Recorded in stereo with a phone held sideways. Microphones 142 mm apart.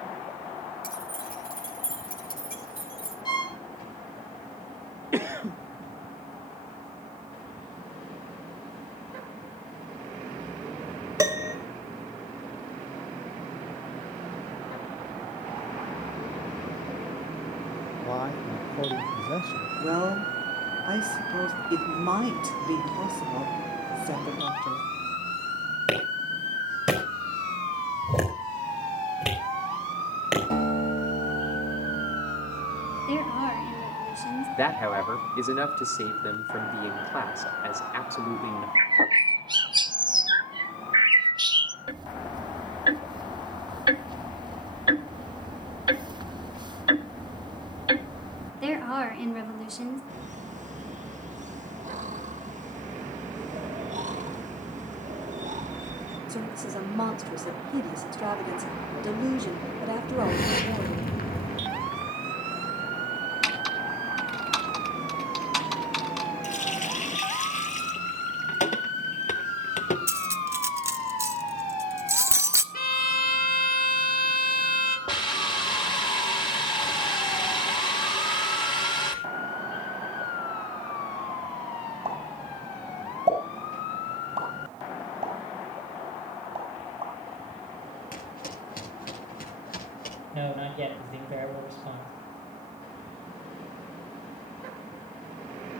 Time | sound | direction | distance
0.8 | keys jangling | 80° left | 7.5 m
3.2 | a violin | 30° left (ahead or behind) | 2.5 m
5.1 | a cough | 15° right (ahead or behind) | 1.2 m
11.2 | a piano | 20° right (ahead or behind) | 2.5 m
18.0 | a man speaking | 25° left (ahead or behind) | 0.7 m
19.8 | a man speaking | 30° right (ahead or behind) | 1.9 m
25.9 | a clap | 5° right (ahead or behind) | 4.5 m
30.5 | a guitar | 80° left | 5.5 m
33.1 | a woman speaking | 55° left (ahead or behind) | 3 m
34.6 | a man speaking | 15° left (ahead or behind) | 2.0 m
38.8 | a bird | 30° right (ahead or behind) | 0.6 m
41.9 | ticking | 30° right (ahead or behind) | 0.7 m
48.6 | a woman speaking | centre (ahead or behind) | 2.5 m
50.1 | laughter | 55° right (ahead or behind) | 1.3 m
56.3 | a woman speaking | 30° right (ahead or behind) | 2.5 m
60.0 | a whoosh | 80° left | 1.9 m
63.4 | typing on a keyboard | centre (ahead or behind) | 1.9 m
66.4 | a running tap | 55° left (ahead or behind) | 0.8 m
70.1 | cutlery clinking | 20° right (ahead or behind) | 0.7 m
72.7 | a violin | 80° left | 2 m
75.1 | a hiss | 35° left (ahead or behind) | 4 m
82.0 | a pop | 40° right (ahead or behind) | 6.5 m
88.1 | footsteps | 80° left | 6 m
90.3 | a man speaking | 55° right (ahead or behind) | 3 m